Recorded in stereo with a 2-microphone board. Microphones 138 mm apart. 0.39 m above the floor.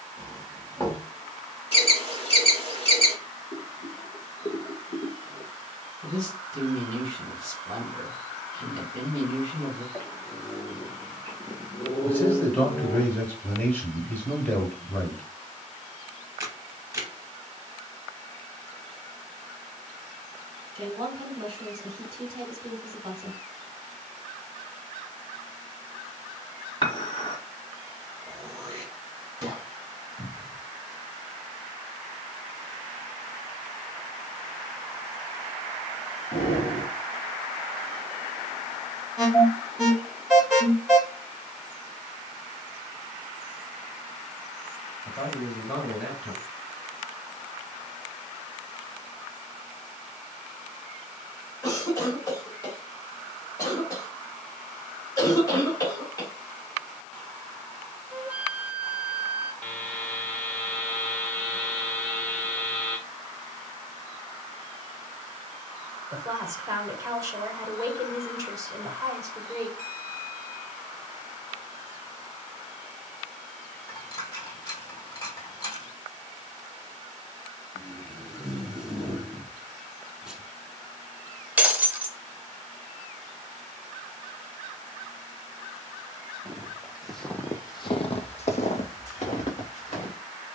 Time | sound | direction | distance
0.2 | a doorbell | 20° left (ahead or behind) | 1.2 m
1.7 | an alarm | 45° right (ahead or behind) | 1.1 m
3.5 | boiling | 50° left (ahead or behind) | 0.6 m
6.0 | a man speaking | 30° right (ahead or behind) | 1.4 m
9.9 | a squeak | 20° left (ahead or behind) | 0.7 m
12.1 | a man speaking | 10° left (ahead or behind) | 1.8 m
16.4 | a camera shutter | 25° right (ahead or behind) | 0.8 m
20.8 | a woman speaking | 35° right (ahead or behind) | 1.4 m
26.8 | dishes clattering | 35° left (ahead or behind) | 1.6 m
28.3 | throat clearing | 35° right (ahead or behind) | 1.2 m
30.2 | a cupboard door | 40° left (ahead or behind) | 2.5 m
36.3 | breathing | 45° left (ahead or behind) | 1.0 m
39.2 | an alarm | centre (ahead or behind) | 2 m
45.0 | a man speaking | 5° right (ahead or behind) | 1.7 m
51.6 | a cough | 25° left (ahead or behind) | 1.8 m
58.1 | a flute | 10° right (ahead or behind) | 0.5 m
59.6 | a buzzer | 10° left (ahead or behind) | 0.7 m
66.1 | a woman speaking | 25° right (ahead or behind) | 1.0 m
69.8 | a bell | 20° left (ahead or behind) | 1.7 m
73.9 | a dropped coin | 25° left (ahead or behind) | 1.4 m
77.8 | tape being pulled | 5° right (ahead or behind) | 0.6 m
81.6 | breaking glass | 10° right (ahead or behind) | 0.5 m
86.5 | footsteps | 15° right (ahead or behind) | 0.9 m